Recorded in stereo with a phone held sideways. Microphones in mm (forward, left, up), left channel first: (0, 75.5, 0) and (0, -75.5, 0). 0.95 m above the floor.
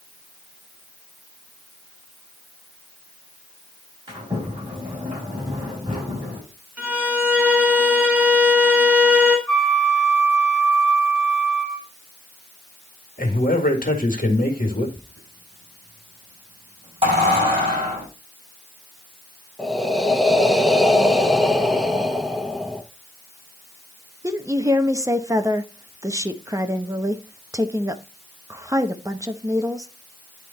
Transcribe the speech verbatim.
And whoever it touches can make his what? Didn't you hear me say feather? The sheep cried angrily, taking up quite a bunch of needles.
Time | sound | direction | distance
4.1 | a sliding door | 35° right (ahead or behind) | 5 m
6.8 | a violin | 10° right (ahead or behind) | 2.5 m
9.5 | a flute | 5° left (ahead or behind) | 2.5 m
13.2 | a man speaking | 70° left (ahead or behind) | 2 m
15.0 | a squeak | 45° right (ahead or behind) | 5 m
19.6 | breathing | centre (ahead or behind) | 1.0 m
24.2 | a woman speaking | 20° right (ahead or behind) | 0.8 m